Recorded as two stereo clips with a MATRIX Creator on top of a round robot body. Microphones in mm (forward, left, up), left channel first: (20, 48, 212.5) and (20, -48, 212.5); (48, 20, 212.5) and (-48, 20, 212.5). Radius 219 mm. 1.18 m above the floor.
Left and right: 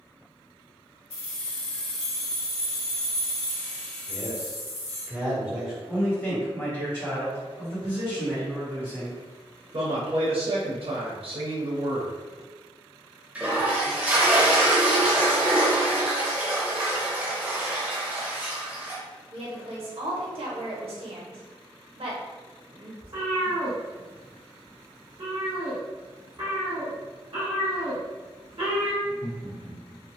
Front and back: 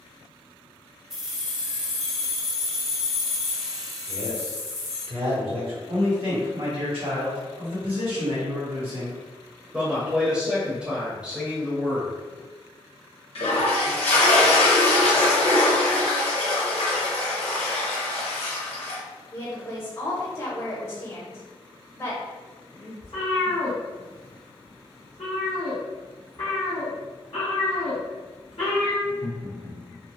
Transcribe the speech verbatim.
Yes. Dad was actually... Only think, my dear child, of the position that you are losing. Thelma, play a second time, singing the word. We had the place all picked out where it would stand, but... Ow! Ow! Ow! Ow! Ow!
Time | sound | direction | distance
1.1 | keys jangling | 95° left | 0.6 m
4.1 | a man speaking | 170° right | 1.4 m
5.9 | a man speaking | 160° left | 1.5 m
9.7 | a man speaking | 105° right | 0.9 m
13.3 | a toilet flushing | 15° right | 0.6 m
19.3 | a woman speaking | 65° right | 0.9 m
23.0 | a cat meowing | 50° right | 0.6 m
29.0 | laughter | 75° left | 1.0 m